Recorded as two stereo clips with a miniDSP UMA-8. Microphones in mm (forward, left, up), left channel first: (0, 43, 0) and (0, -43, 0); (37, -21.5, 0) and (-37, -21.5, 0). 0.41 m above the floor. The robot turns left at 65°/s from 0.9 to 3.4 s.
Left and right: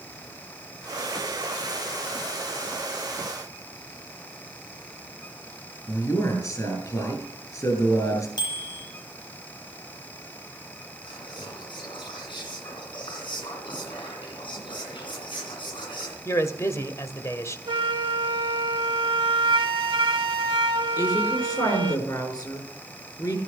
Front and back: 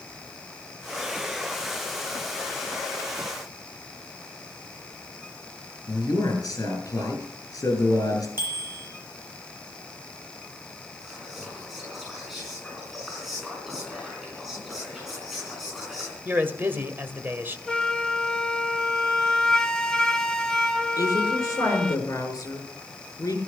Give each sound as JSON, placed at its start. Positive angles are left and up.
{"t": 5.9, "sound": "a man speaking", "azimuth_deg": 40, "distance_m": 8.0}
{"t": 8.4, "sound": "a bicycle bell", "azimuth_deg": 120, "distance_m": 7.0}
{"t": 11.0, "sound": "whispering", "azimuth_deg": 90, "distance_m": 5.0}
{"t": 16.2, "sound": "a man speaking", "azimuth_deg": 130, "distance_m": 1.8}
{"t": 17.7, "sound": "a flute", "azimuth_deg": -80, "distance_m": 0.8}
{"t": 21.0, "sound": "a woman speaking", "azimuth_deg": 45, "distance_m": 5.5}